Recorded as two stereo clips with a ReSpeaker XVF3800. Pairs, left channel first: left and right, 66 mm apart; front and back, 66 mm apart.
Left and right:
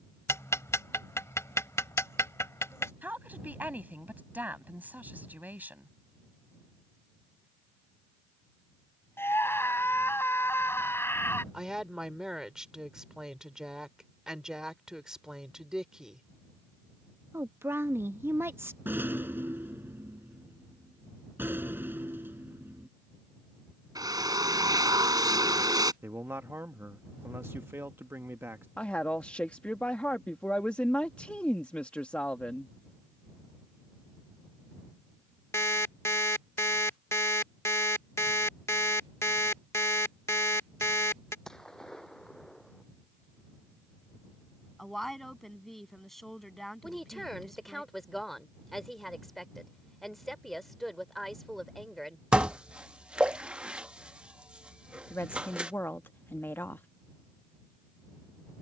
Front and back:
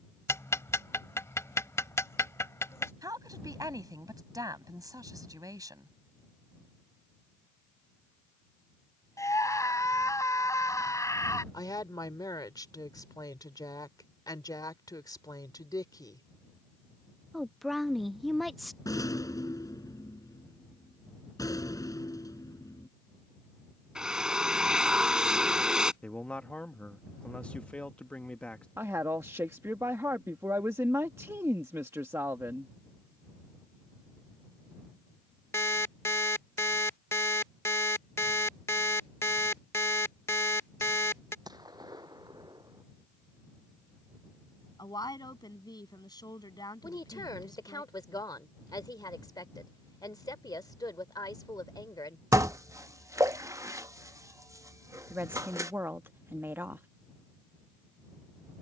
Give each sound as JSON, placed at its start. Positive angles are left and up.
{"t": 0.3, "sound": "ticking", "azimuth_deg": 45}
{"t": 3.0, "sound": "a woman speaking", "azimuth_deg": -155}
{"t": 9.2, "sound": "a scream", "azimuth_deg": 40}
{"t": 11.5, "sound": "a woman speaking", "azimuth_deg": -10}
{"t": 17.3, "sound": "a woman speaking", "azimuth_deg": -90}
{"t": 18.9, "sound": "a rattle", "azimuth_deg": -30}
{"t": 23.9, "sound": "a drill", "azimuth_deg": -100}
{"t": 26.0, "sound": "a man speaking", "azimuth_deg": -65}
{"t": 28.8, "sound": "a woman speaking", "azimuth_deg": 155}
{"t": 35.5, "sound": "an alarm clock", "azimuth_deg": 45}
{"t": 41.5, "sound": "a gunshot", "azimuth_deg": 175}
{"t": 44.8, "sound": "a woman speaking", "azimuth_deg": 5}
{"t": 46.8, "sound": "a woman speaking", "azimuth_deg": 5}
{"t": 52.3, "sound": "dishes clattering", "azimuth_deg": -160}
{"t": 55.1, "sound": "a woman speaking", "azimuth_deg": 135}